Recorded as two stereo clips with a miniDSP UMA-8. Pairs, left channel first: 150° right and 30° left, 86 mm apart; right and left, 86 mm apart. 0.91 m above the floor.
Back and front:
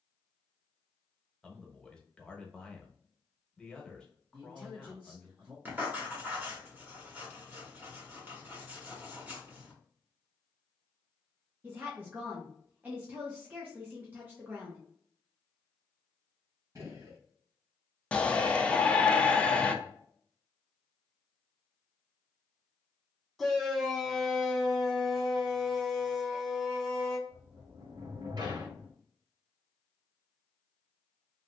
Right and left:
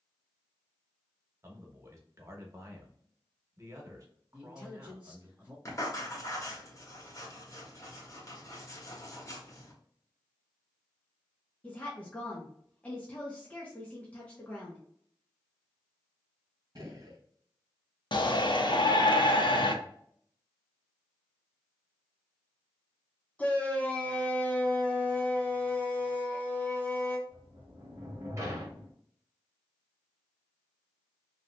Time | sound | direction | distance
1.4 | a man speaking | 135° left | 1.1 m
4.3 | a man speaking | 10° left | 1.6 m
5.7 | writing | 35° right | 1.4 m
11.6 | a woman speaking | 25° right | 0.8 m
16.8 | a gunshot | 70° left | 1.3 m
18.1 | a shout | 75° right | 0.7 m
23.4 | a shout | 60° right | 0.8 m
27.3 | a sliding door | 45° left | 1.1 m